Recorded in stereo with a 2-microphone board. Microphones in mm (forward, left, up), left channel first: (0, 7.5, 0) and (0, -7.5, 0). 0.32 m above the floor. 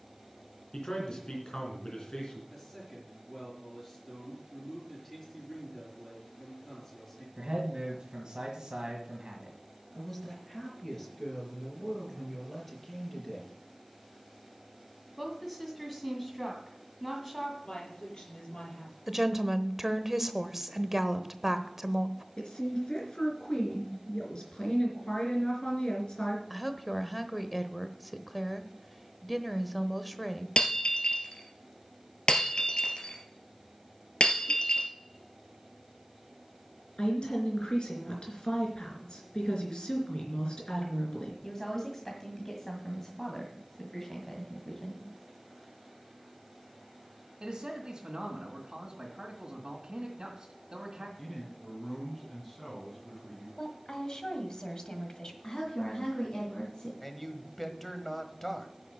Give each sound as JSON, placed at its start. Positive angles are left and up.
{"t": 0.7, "sound": "a man speaking", "side_deg": 55, "distance_m": 3.0}
{"t": 2.5, "sound": "a man speaking", "side_deg": 20, "distance_m": 5.5}
{"t": 7.4, "sound": "a man speaking", "side_deg": -60, "distance_m": 1.9}
{"t": 9.9, "sound": "a man speaking", "side_deg": 20, "distance_m": 4.0}
{"t": 15.2, "sound": "a woman speaking", "side_deg": 10, "distance_m": 2.0}
{"t": 17.6, "sound": "a woman speaking", "side_deg": 65, "distance_m": 6.5}
{"t": 19.1, "sound": "a woman speaking", "side_deg": -20, "distance_m": 0.9}
{"t": 22.4, "sound": "a woman speaking", "side_deg": 60, "distance_m": 3.5}
{"t": 26.5, "sound": "a woman speaking", "side_deg": 0, "distance_m": 0.9}
{"t": 30.6, "sound": "breaking glass", "side_deg": 85, "distance_m": 1.6}
{"t": 37.0, "sound": "a woman speaking", "side_deg": 70, "distance_m": 4.0}
{"t": 41.4, "sound": "a woman speaking", "side_deg": 25, "distance_m": 2.0}
{"t": 47.4, "sound": "a man speaking", "side_deg": -55, "distance_m": 1.9}
{"t": 51.2, "sound": "a man speaking", "side_deg": 20, "distance_m": 2.5}
{"t": 53.6, "sound": "a woman speaking", "side_deg": 45, "distance_m": 2.0}
{"t": 55.4, "sound": "a woman speaking", "side_deg": 60, "distance_m": 3.0}
{"t": 57.0, "sound": "a man speaking", "side_deg": 10, "distance_m": 1.3}